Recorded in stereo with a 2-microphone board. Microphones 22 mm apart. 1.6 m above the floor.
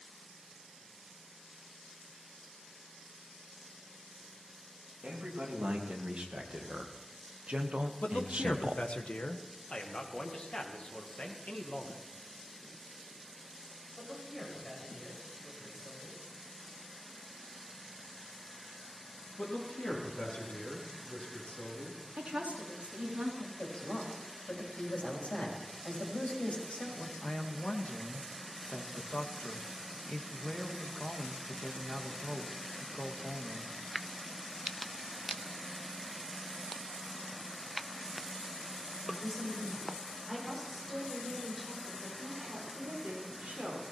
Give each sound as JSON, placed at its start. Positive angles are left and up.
{"t": 5.0, "sound": "a man speaking", "side_deg": -55, "distance_m": 3.0}
{"t": 8.0, "sound": "a man speaking", "side_deg": 70, "distance_m": 1.2}
{"t": 9.7, "sound": "a man speaking", "side_deg": 45, "distance_m": 1.9}
{"t": 14.0, "sound": "a man speaking", "side_deg": 10, "distance_m": 6.5}
{"t": 19.4, "sound": "a man speaking", "side_deg": 55, "distance_m": 3.5}
{"t": 22.2, "sound": "a woman speaking", "side_deg": -75, "distance_m": 4.0}
{"t": 23.6, "sound": "a woman speaking", "side_deg": 85, "distance_m": 4.0}
{"t": 27.0, "sound": "a man speaking", "side_deg": 75, "distance_m": 1.7}
{"t": 34.0, "sound": "a crack", "side_deg": 5, "distance_m": 0.6}
{"t": 39.0, "sound": "a woman speaking", "side_deg": -10, "distance_m": 5.0}
{"t": 42.2, "sound": "a woman speaking", "side_deg": -80, "distance_m": 5.0}